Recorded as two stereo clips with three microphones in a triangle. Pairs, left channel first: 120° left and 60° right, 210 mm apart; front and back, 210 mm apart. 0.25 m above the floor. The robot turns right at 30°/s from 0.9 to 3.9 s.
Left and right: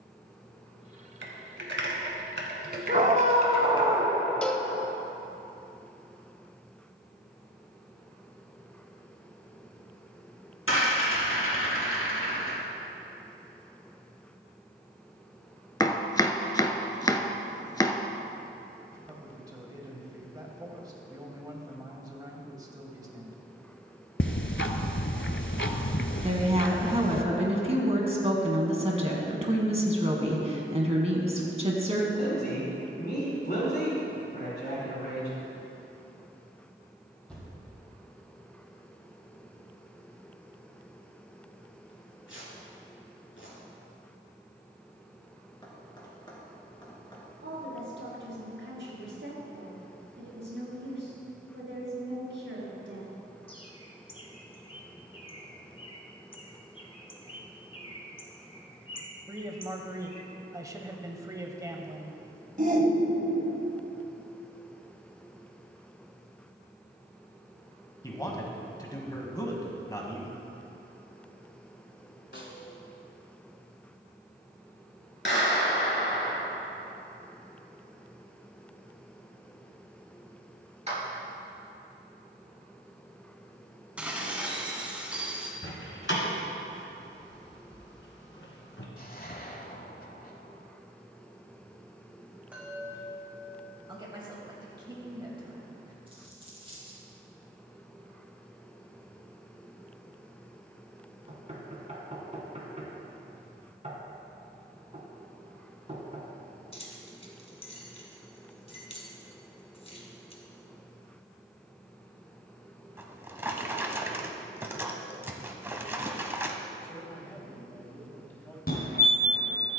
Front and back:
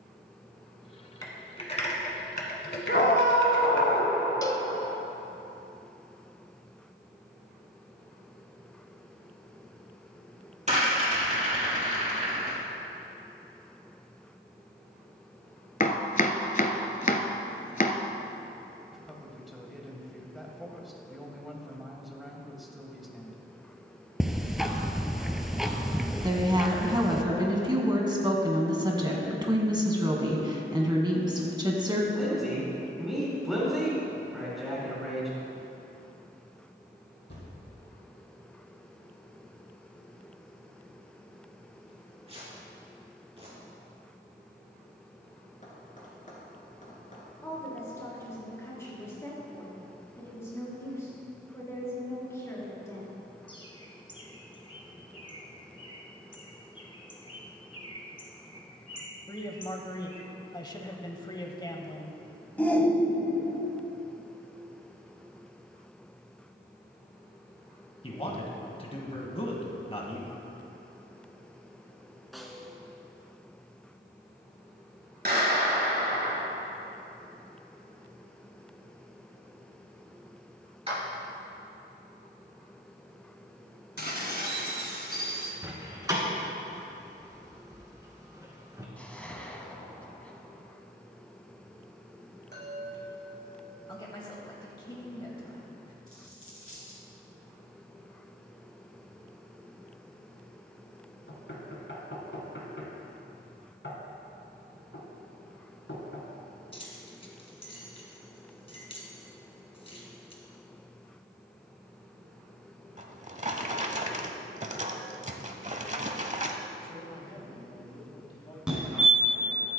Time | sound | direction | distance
1.2 | typing on a keyboard | 75° right | 1.6 m
2.9 | a scream | 15° right | 1.8 m
4.4 | a cowbell | 40° left | 0.5 m
10.7 | a rattle | 125° left | 4 m
15.8 | chopping | 45° left | 0.7 m
18.9 | a man speaking | 90° right | 1.4 m
24.2 | ticking | 90° left | 0.6 m
26.2 | a woman speaking | 115° right | 1.8 m
32.1 | a man speaking | 90° left | 3 m
37.3 | a thud | 35° left | 4 m
41.9 | tearing paper | 120° left | 3 m
45.6 | tapping | 50° left | 2.5 m
47.4 | a woman speaking | 75° right | 4 m
53.5 | a bird | 60° left | 1.3 m
59.3 | a man speaking | 20° right | 0.9 m
62.6 | a shout | 80° right | 1.3 m
68.0 | a man speaking | 50° left | 1.5 m
72.3 | a snare drum | 90° left | 1.1 m
75.2 | a clap | 140° left | 3 m
80.9 | a clap | 120° right | 3.5 m
84.0 | dishes clattering | 25° left | 1.3 m
85.6 | a door slam | 110° left | 1.8 m
89.0 | a whoosh | 80° left | 0.9 m
92.5 | a chime | 145° right | 2.5 m
93.9 | a woman speaking | 30° right | 1.4 m
96.1 | a dropped coin | 5° left | 3.5 m
101.3 | knocking | 5° right | 1.8 m
106.7 | keys jangling | 60° left | 1.5 m
113.0 | a drawer | 135° right | 0.8 m
116.8 | a man speaking | 45° left | 1.7 m
118.7 | a fire alarm | 95° left | 3.5 m